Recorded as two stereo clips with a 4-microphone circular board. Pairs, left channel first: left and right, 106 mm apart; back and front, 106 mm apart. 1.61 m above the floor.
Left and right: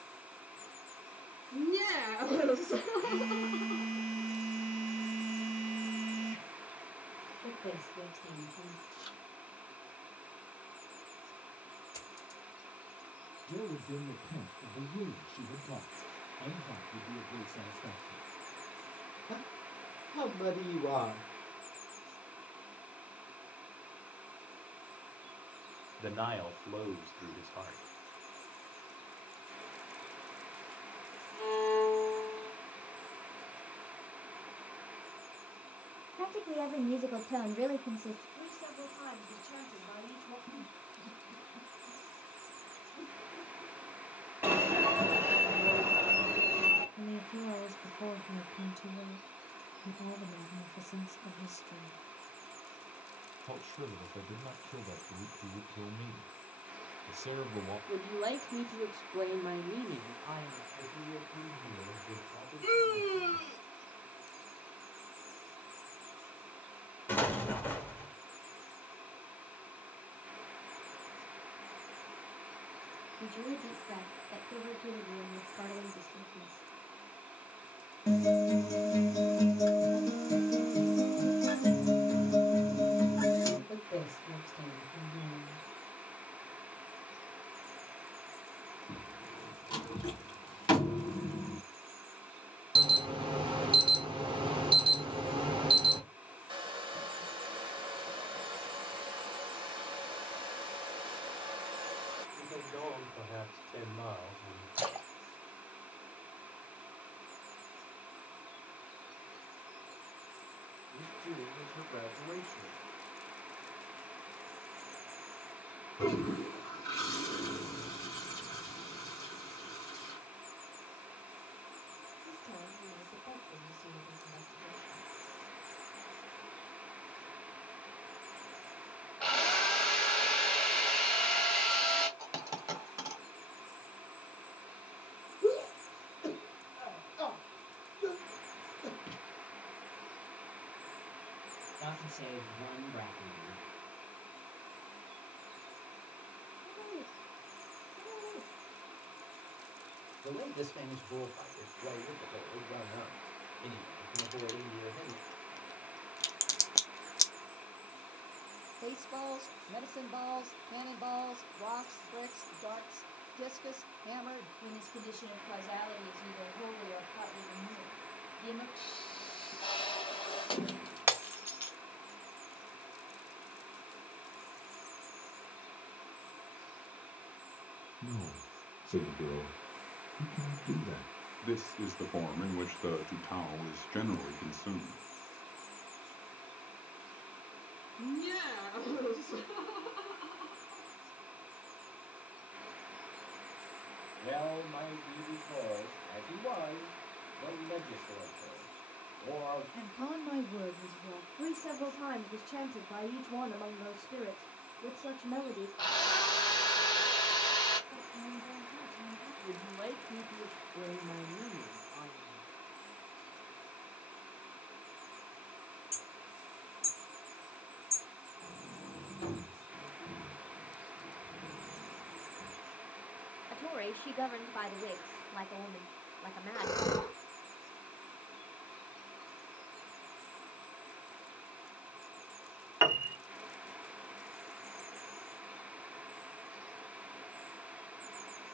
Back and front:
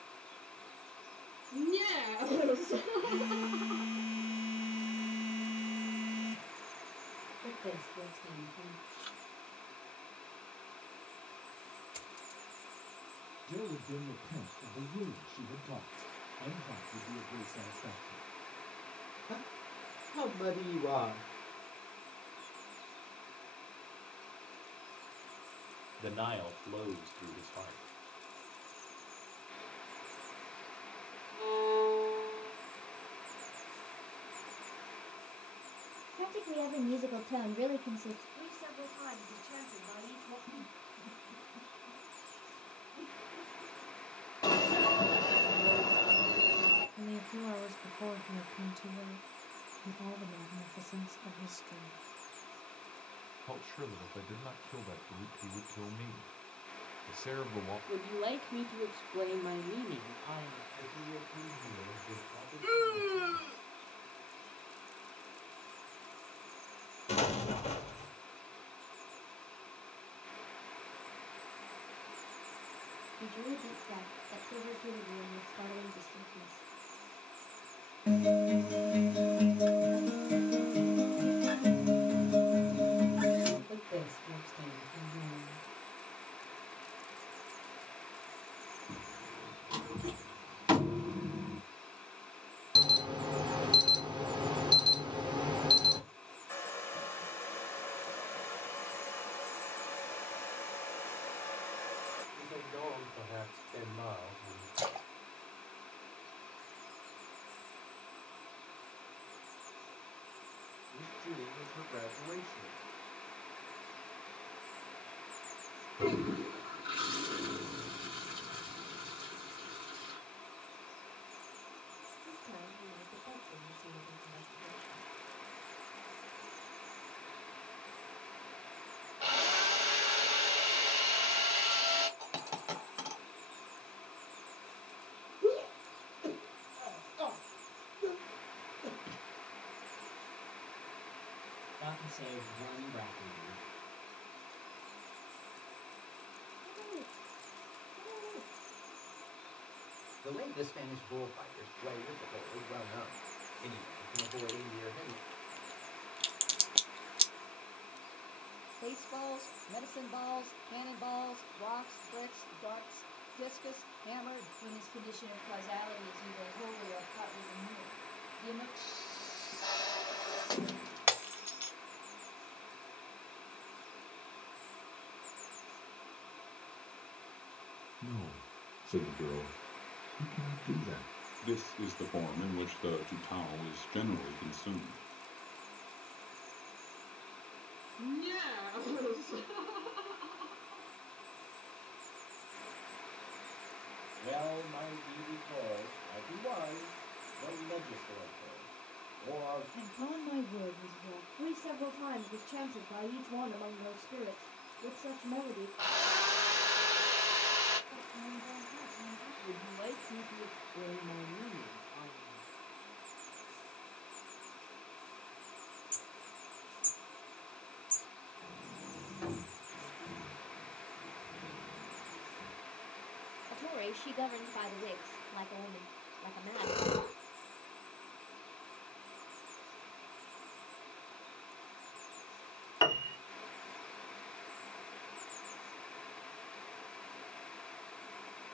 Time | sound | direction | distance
1.5 | laughter | 30° right | 1.1 m
3.0 | a phone buzzing | 5° left | 2.0 m
7.4 | a woman speaking | 85° left | 1.9 m
8.8 | chewing | 110° left | 1.5 m
11.9 | a dropped coin | 40° left | 2.5 m
13.5 | a man speaking | 50° left | 1.4 m
19.3 | a man speaking | 130° left | 1.1 m
26.0 | a man speaking | 25° right | 0.9 m
31.4 | a violin | 20° left | 1.4 m
36.2 | a woman speaking | 15° right | 0.6 m
38.4 | a woman speaking | 45° left | 1.9 m
40.5 | a giggle | 35° left | 3 m
44.4 | an alarm | 150° right | 0.7 m
47.0 | a woman speaking | 90° left | 0.9 m
53.5 | a man speaking | 100° right | 0.8 m
57.9 | a man speaking | 40° right | 0.7 m
60.8 | a man speaking | 45° left | 2.5 m
62.6 | a scream | 75° left | 1.4 m
67.1 | an explosion | 160° left | 1.0 m
73.2 | a woman speaking | 20° right | 1.5 m
78.1 | a guitar | 70° left | 1.2 m
83.7 | a woman speaking | 35° left | 2.5 m
88.9 | a door slam | 45° left | 1.4 m
92.8 | an alarm | 50° right | 0.8 m
96.5 | a hair dryer | 115° right | 0.8 m
102.4 | a man speaking | 35° left | 2 m
104.8 | a splash | 25° right | 2 m
110.9 | a man speaking | 60° left | 1.7 m
116.0 | a toilet flushing | 30° left | 3 m
122.2 | a woman speaking | 35° left | 2.5 m
129.2 | a drill | 10° left | 1.9 m
132.2 | a dropped coin | 50° right | 1.3 m
135.4 | a shout | 25° left | 1.9 m
139.1 | writing | 50° left | 1.3 m
141.8 | a man speaking | 45° left | 1.9 m
146.7 | a woman speaking | 45° left | 1.4 m
150.2 | a man speaking | 80° left | 1.8 m
154.2 | a crack | 30° left | 0.6 m
158.8 | a woman speaking | 140° right | 0.5 m
164.6 | a woman speaking | 50° left | 2.5 m
168.8 | a pop | 130° left | 0.5 m
171.1 | breaking glass | 45° right | 1.0 m
178.0 | a man speaking | 95° left | 0.8 m
181.4 | a man speaking | 155° left | 0.7 m
188.0 | laughter | 45° left | 1.9 m
194.2 | a man speaking | 35° left | 1.9 m
199.7 | a woman speaking | 170° left | 0.7 m
201.4 | a woman speaking | straight ahead | 0.8 m
205.8 | a drill | 55° left | 1.1 m
207.9 | a woman speaking | 65° left | 2.0 m
209.4 | a man speaking | 170° right | 0.7 m
215.9 | hammering | 105° left | 1.9 m
218.4 | a sliding door | 100° left | 1.9 m
223.5 | a woman speaking | 165° left | 0.6 m
226.6 | breathing | 145° left | 0.5 m
232.8 | a piano | 145° right | 0.7 m